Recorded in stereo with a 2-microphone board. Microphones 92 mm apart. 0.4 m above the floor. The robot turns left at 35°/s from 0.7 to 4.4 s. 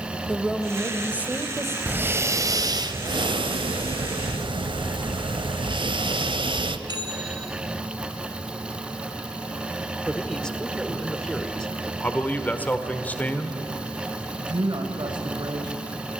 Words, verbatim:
The Roman women saved this. For the East, we'll get within the Furies. I believe that's how things stand. Do not trust the bridge.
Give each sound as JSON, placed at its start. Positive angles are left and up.
{"t": 0.2, "sound": "a woman speaking", "azimuth_deg": -5, "distance_m": 1.3}
{"t": 1.9, "sound": "breathing", "azimuth_deg": -20, "distance_m": 0.8}
{"t": 6.9, "sound": "a bell", "side_deg": -50, "distance_m": 1.5}
{"t": 10.1, "sound": "a man speaking", "side_deg": 10, "distance_m": 1.4}
{"t": 12.0, "sound": "a man speaking", "side_deg": 20, "distance_m": 1.3}
{"t": 14.3, "sound": "a woman speaking", "side_deg": -60, "distance_m": 2.5}